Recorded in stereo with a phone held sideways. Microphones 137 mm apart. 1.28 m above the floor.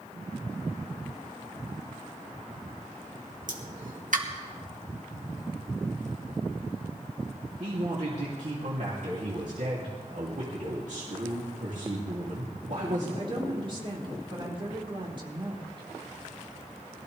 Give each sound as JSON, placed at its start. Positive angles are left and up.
{"t": 3.5, "sound": "a pop", "side_deg": -65, "distance_m": 2.5}
{"t": 7.6, "sound": "a man speaking", "side_deg": -60, "distance_m": 3.0}
{"t": 13.2, "sound": "a woman speaking", "side_deg": -35, "distance_m": 4.0}